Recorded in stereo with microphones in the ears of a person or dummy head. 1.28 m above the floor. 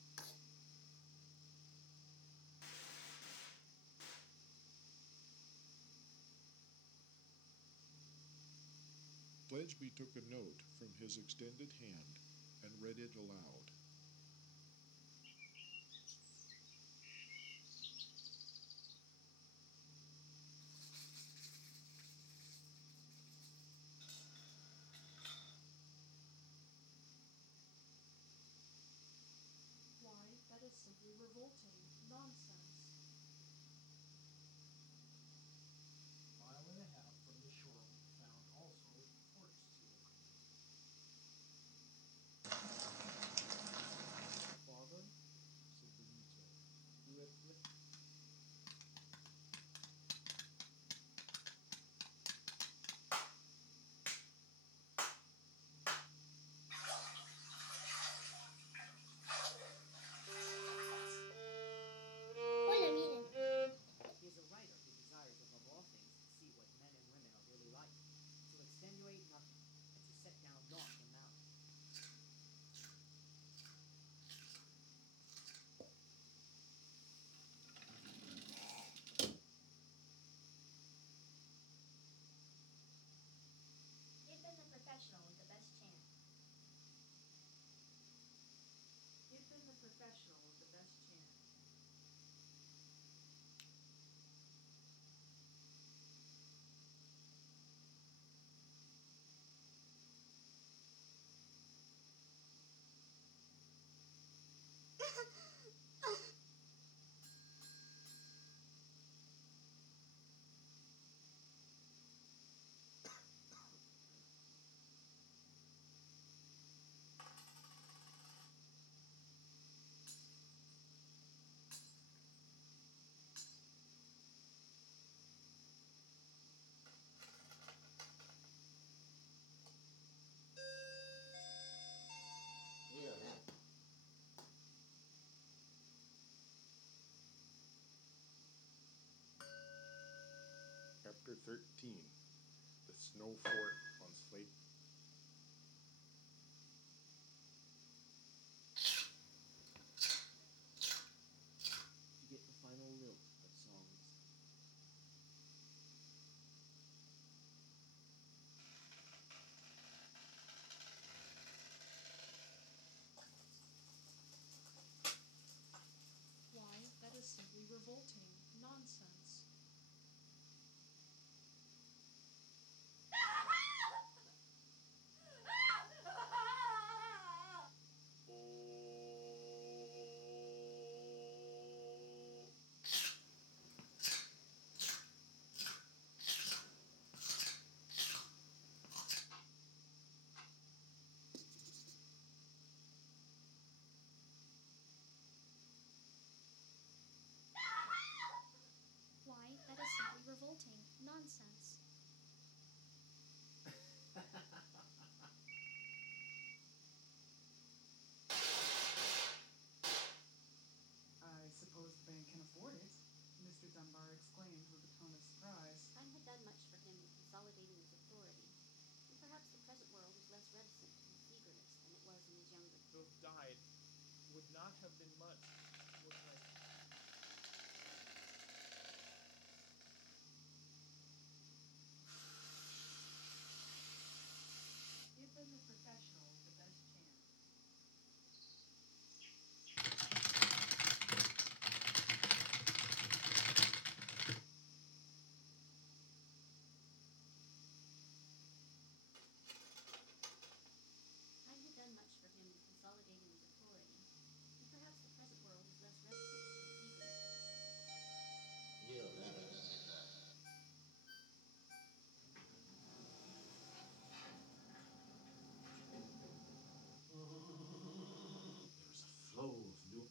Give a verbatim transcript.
Fledgeby took a note from his extended hand and read it aloud. Why, that is simply revolting nonsense. A mile and a half from the shore we found also forest seal. Father, said Benito, who had flipped. He is a writer who desires above all things to see what men and women are really like, to extenuate nothing, and to set down naught in malice. Give them the professional with the best chance. Give them the professional with the best chance. Here. Chapter thirteen, The Snow Fort on Slate. To get the final lilt of songs. Why, that is simply revolting nonsense. Why, that is simply revolting nonsense. I suppose the bank can afford it, Mister Dunbar exclaimed with a tone of surprise. Time had done much for him in consolidating his authority, and perhaps the present world was less reticent to his eagerness than it was in his younger. To have died would not have been much. What can I... Give them the professional the best chance. Time had done much for him in consolidating his authority, and perhaps the present world was less reticent to his eagerness. There was a flow of new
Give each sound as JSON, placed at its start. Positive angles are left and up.
{"t": 0.2, "sound": "writing", "side_deg": 65, "distance_m": 2.5}
{"t": 2.6, "sound": "a gunshot", "side_deg": 50, "distance_m": 0.8}
{"t": 9.5, "sound": "a man speaking", "side_deg": -40, "distance_m": 0.6}
{"t": 15.2, "sound": "a bird", "side_deg": 45, "distance_m": 0.6}
{"t": 20.6, "sound": "crumpling", "side_deg": 15, "distance_m": 4.5}
{"t": 24.0, "sound": "a dropped coin", "side_deg": 0, "distance_m": 2.0}
{"t": 30.0, "sound": "a woman speaking", "side_deg": 20, "distance_m": 2.0}
{"t": 36.3, "sound": "a man speaking", "side_deg": 30, "distance_m": 6.0}
{"t": 42.4, "sound": "frying", "side_deg": -15, "distance_m": 0.7}
{"t": 44.7, "sound": "a man speaking", "side_deg": -30, "distance_m": 0.8}
{"t": 47.6, "sound": "tapping", "side_deg": 25, "distance_m": 1.0}
{"t": 53.1, "sound": "a clap", "side_deg": 5, "distance_m": 1.1}
{"t": 56.7, "sound": "a splash", "side_deg": 15, "distance_m": 5.5}
{"t": 60.3, "sound": "a violin", "side_deg": -30, "distance_m": 1.1}
{"t": 62.7, "sound": "a child speaking", "side_deg": 45, "distance_m": 0.8}
{"t": 64.2, "sound": "a man speaking", "side_deg": 35, "distance_m": 0.6}
{"t": 70.7, "sound": "chewing", "side_deg": -65, "distance_m": 0.7}
{"t": 75.8, "sound": "a drawer", "side_deg": -45, "distance_m": 1.0}
{"t": 78.5, "sound": "a squeak", "side_deg": 35, "distance_m": 2.5}
{"t": 84.3, "sound": "a woman speaking", "side_deg": 30, "distance_m": 6.0}
{"t": 89.3, "sound": "a woman speaking", "side_deg": 70, "distance_m": 2.0}
{"t": 93.6, "sound": "a finger snap", "side_deg": 75, "distance_m": 0.6}
{"t": 105.0, "sound": "a gasp", "side_deg": -15, "distance_m": 0.6}
{"t": 107.2, "sound": "a buzzer", "side_deg": 10, "distance_m": 4.5}
{"t": 113.0, "sound": "a cough", "side_deg": 25, "distance_m": 0.7}
{"t": 117.2, "sound": "a dropped coin", "side_deg": 35, "distance_m": 2.5}
{"t": 120.1, "sound": "breaking glass", "side_deg": 5, "distance_m": 3.5}
{"t": 126.8, "sound": "cutlery clinking", "side_deg": -25, "distance_m": 1.3}
{"t": 130.6, "sound": "a doorbell", "side_deg": 65, "distance_m": 2.0}
{"t": 133.5, "sound": "an explosion", "side_deg": 20, "distance_m": 1.1}
{"t": 139.4, "sound": "a bell", "side_deg": 80, "distance_m": 0.9}
{"t": 141.0, "sound": "a man speaking", "side_deg": 5, "distance_m": 0.6}
{"t": 143.4, "sound": "a piano", "side_deg": 0, "distance_m": 1.3}
{"t": 148.8, "sound": "chewing", "side_deg": -30, "distance_m": 1.9}
{"t": 152.2, "sound": "a man speaking", "side_deg": -45, "distance_m": 0.6}
{"t": 158.6, "sound": "a squeak", "side_deg": 35, "distance_m": 6.0}
{"t": 163.2, "sound": "frying", "side_deg": 25, "distance_m": 3.0}
{"t": 166.5, "sound": "a woman speaking", "side_deg": 55, "distance_m": 1.5}
{"t": 173.1, "sound": "a scream", "side_deg": -10, "distance_m": 0.6}
{"t": 178.3, "sound": "singing", "side_deg": 50, "distance_m": 4.0}
{"t": 182.8, "sound": "chewing", "side_deg": 40, "distance_m": 1.1}
{"t": 189.3, "sound": "ticking", "side_deg": 70, "distance_m": 1.9}
{"t": 191.3, "sound": "writing", "side_deg": -75, "distance_m": 0.6}
{"t": 197.6, "sound": "a scream", "side_deg": 5, "distance_m": 0.9}
{"t": 199.2, "sound": "a woman speaking", "side_deg": -55, "distance_m": 0.8}
{"t": 203.7, "sound": "laughter", "side_deg": 55, "distance_m": 1.8}
{"t": 205.5, "sound": "a ringtone", "side_deg": -60, "distance_m": 0.7}
{"t": 208.3, "sound": "a gunshot", "side_deg": -30, "distance_m": 1.7}
{"t": 211.2, "sound": "a woman speaking", "side_deg": 10, "distance_m": 1.5}
{"t": 215.9, "sound": "a woman speaking", "side_deg": -20, "distance_m": 1.1}
{"t": 222.9, "sound": "a man speaking", "side_deg": 45, "distance_m": 0.7}
{"t": 225.4, "sound": "a squeak", "side_deg": -5, "distance_m": 2.0}
{"t": 232.1, "sound": "frying", "side_deg": 15, "distance_m": 5.5}
{"t": 235.2, "sound": "a woman speaking", "side_deg": 10, "distance_m": 5.5}
{"t": 238.3, "sound": "a bird", "side_deg": 35, "distance_m": 4.0}
{"t": 239.8, "sound": "typing on a keyboard", "side_deg": 10, "distance_m": 0.6}
{"t": 249.1, "sound": "cutlery clinking", "side_deg": -15, "distance_m": 1.9}
{"t": 251.4, "sound": "a woman speaking", "side_deg": 40, "distance_m": 2.5}
{"t": 256.1, "sound": "a doorbell", "side_deg": -40, "distance_m": 1.3}
{"t": 260.4, "sound": "a ringtone", "side_deg": 45, "distance_m": 1.0}
{"t": 262.2, "sound": "a sliding door", "side_deg": 50, "distance_m": 1.9}
{"t": 267.1, "sound": "laughter", "side_deg": -5, "distance_m": 2.5}
{"t": 268.8, "sound": "a man speaking", "side_deg": 30, "distance_m": 4.5}